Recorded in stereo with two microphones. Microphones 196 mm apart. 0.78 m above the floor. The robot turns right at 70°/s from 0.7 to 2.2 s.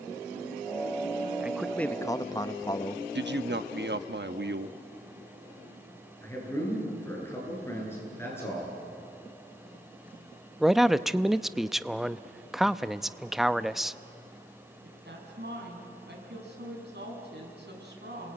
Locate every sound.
1.4 s a man speaking: 5° right (ahead or behind), 0.7 m; by 3.0 s 20° left (ahead or behind), 0.7 m
3.1 s a man speaking: 60° right (ahead or behind), 0.8 m
6.2 s a man speaking: 10° left (ahead or behind), 9 m
10.6 s a man speaking: centre (ahead or behind), 0.5 m
14.8 s a woman speaking: 60° right (ahead or behind), 6 m